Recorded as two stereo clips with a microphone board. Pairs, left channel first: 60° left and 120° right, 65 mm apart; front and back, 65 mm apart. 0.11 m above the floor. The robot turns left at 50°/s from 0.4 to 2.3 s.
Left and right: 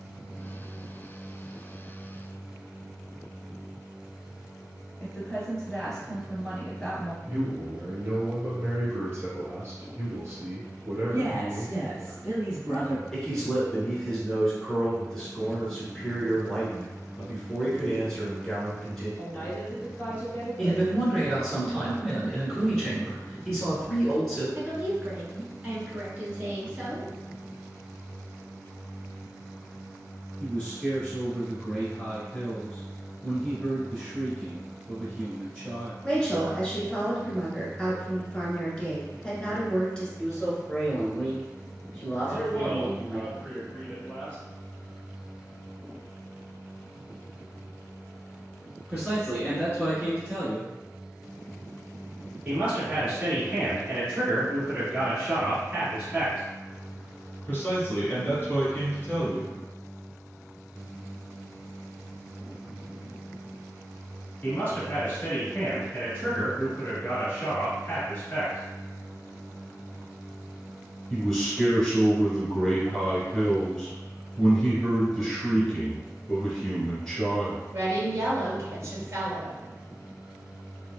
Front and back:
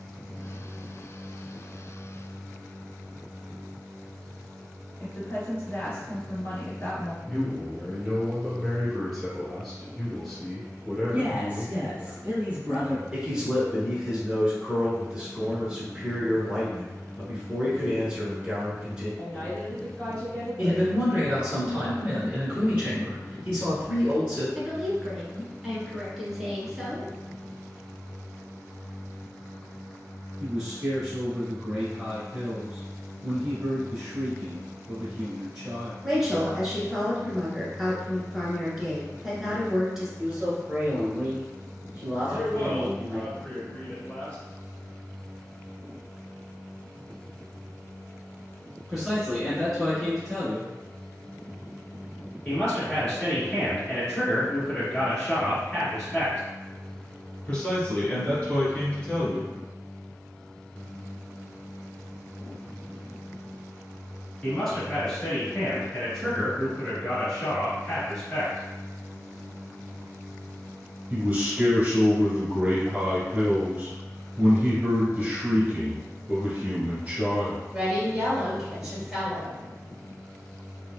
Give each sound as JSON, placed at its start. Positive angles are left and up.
{"t": 5.0, "sound": "a woman speaking", "azimuth_deg": -10, "distance_m": 1.5}
{"t": 7.2, "sound": "a man speaking", "azimuth_deg": -85, "distance_m": 1.8}
{"t": 11.1, "sound": "a man speaking", "azimuth_deg": -130, "distance_m": 1.6}
{"t": 13.1, "sound": "a man speaking", "azimuth_deg": 130, "distance_m": 1.2}
{"t": 19.2, "sound": "a woman speaking", "azimuth_deg": 50, "distance_m": 1.2}
{"t": 20.6, "sound": "a man speaking", "azimuth_deg": 135, "distance_m": 1.2}
{"t": 24.6, "sound": "a woman speaking", "azimuth_deg": -100, "distance_m": 1.1}
{"t": 30.4, "sound": "a man speaking", "azimuth_deg": 110, "distance_m": 1.6}
{"t": 36.0, "sound": "a woman speaking", "azimuth_deg": 105, "distance_m": 1.1}
{"t": 40.2, "sound": "a man speaking", "azimuth_deg": 140, "distance_m": 1.3}
{"t": 42.2, "sound": "a man speaking", "azimuth_deg": 20, "distance_m": 1.3}
{"t": 48.9, "sound": "a man speaking", "azimuth_deg": -85, "distance_m": 1.5}
{"t": 52.5, "sound": "a man speaking", "azimuth_deg": -75, "distance_m": 1.9}
{"t": 57.5, "sound": "a man speaking", "azimuth_deg": 50, "distance_m": 1.6}
{"t": 64.4, "sound": "a man speaking", "azimuth_deg": 60, "distance_m": 1.4}
{"t": 71.1, "sound": "a man speaking", "azimuth_deg": 140, "distance_m": 1.5}
{"t": 77.7, "sound": "a woman speaking", "azimuth_deg": -95, "distance_m": 2.0}